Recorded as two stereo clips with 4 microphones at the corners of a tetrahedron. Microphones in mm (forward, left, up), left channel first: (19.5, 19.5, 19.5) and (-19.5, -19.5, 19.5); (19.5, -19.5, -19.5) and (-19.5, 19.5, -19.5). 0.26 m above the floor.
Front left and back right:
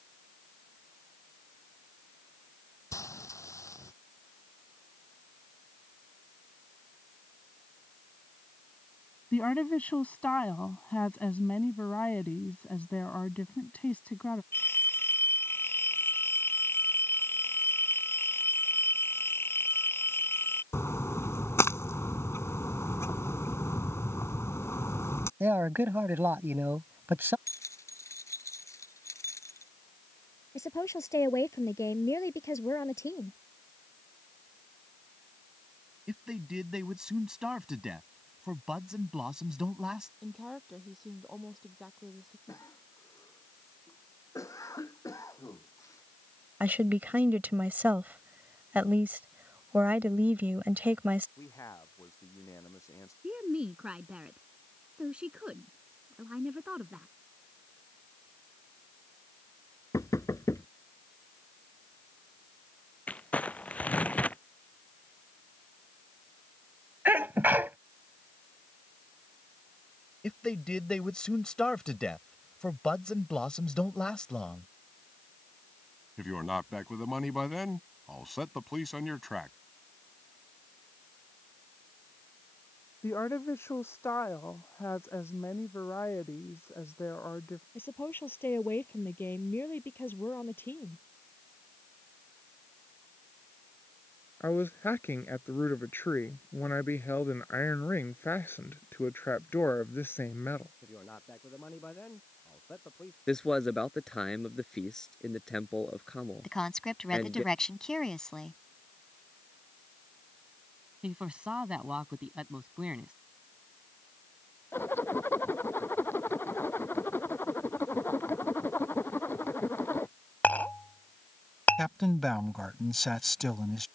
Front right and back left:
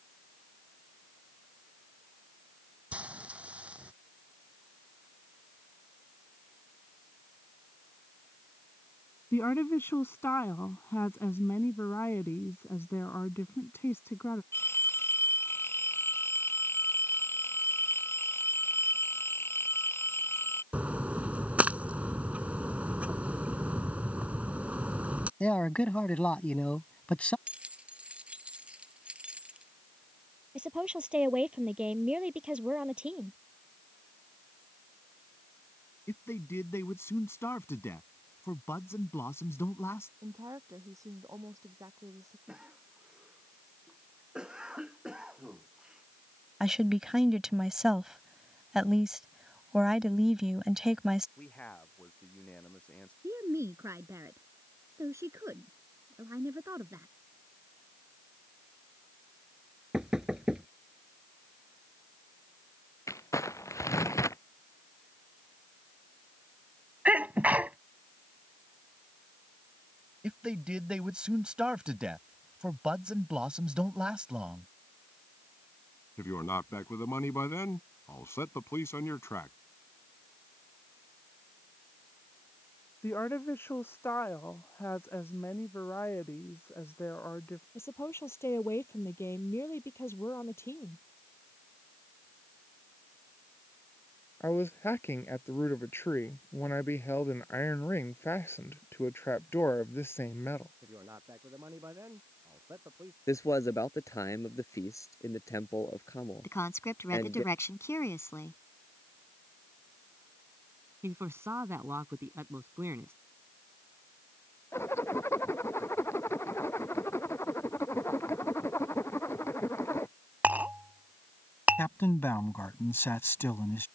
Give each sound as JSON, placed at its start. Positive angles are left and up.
{"t": 2.9, "sound": "frying", "azimuth_deg": 70}
{"t": 9.3, "sound": "a woman speaking", "azimuth_deg": -15}
{"t": 14.5, "sound": "a phone ringing", "azimuth_deg": 0}
{"t": 20.7, "sound": "a splash", "azimuth_deg": 75}
{"t": 25.4, "sound": "a man speaking", "azimuth_deg": -105}
{"t": 27.5, "sound": "keys jangling", "azimuth_deg": 70}
{"t": 30.6, "sound": "a woman speaking", "azimuth_deg": 65}
{"t": 36.1, "sound": "a man speaking", "azimuth_deg": -60}
{"t": 40.2, "sound": "a woman speaking", "azimuth_deg": 135}
{"t": 42.5, "sound": "a cough", "azimuth_deg": 60}
{"t": 46.6, "sound": "a woman speaking", "azimuth_deg": -155}
{"t": 51.4, "sound": "a man speaking", "azimuth_deg": 25}
{"t": 53.2, "sound": "a woman speaking", "azimuth_deg": 155}
{"t": 59.9, "sound": "knocking", "azimuth_deg": 60}
{"t": 63.1, "sound": "crumpling", "azimuth_deg": -20}
{"t": 67.0, "sound": "a sneeze", "azimuth_deg": -175}
{"t": 70.2, "sound": "a man speaking", "azimuth_deg": 95}
{"t": 76.2, "sound": "a man speaking", "azimuth_deg": -45}
{"t": 83.0, "sound": "a woman speaking", "azimuth_deg": 0}
{"t": 87.8, "sound": "a woman speaking", "azimuth_deg": -5}
{"t": 94.4, "sound": "a man speaking", "azimuth_deg": -5}
{"t": 100.8, "sound": "a man speaking", "azimuth_deg": 110}
{"t": 103.3, "sound": "a man speaking", "azimuth_deg": -35}
{"t": 106.4, "sound": "a woman speaking", "azimuth_deg": -30}
{"t": 111.0, "sound": "a man speaking", "azimuth_deg": 160}
{"t": 114.7, "sound": "a zipper", "azimuth_deg": -5}
{"t": 120.4, "sound": "a clink", "azimuth_deg": 90}
{"t": 121.8, "sound": "a man speaking", "azimuth_deg": -40}